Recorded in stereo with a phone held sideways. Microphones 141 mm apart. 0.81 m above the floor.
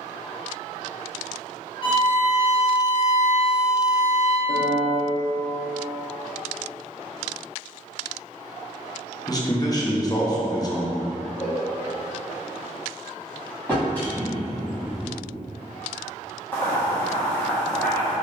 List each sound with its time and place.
1.8 s a violin: 35° left (ahead or behind), 0.5 m
4.5 s a piano: 15° left (ahead or behind), 0.7 m
9.3 s a man speaking: 25° left (ahead or behind), 0.6 m
11.4 s a cowbell: 60° left (ahead or behind), 1.3 m
13.7 s a drawer: 10° left (ahead or behind), 1.7 m
16.5 s boiling: 15° left (ahead or behind), 0.8 m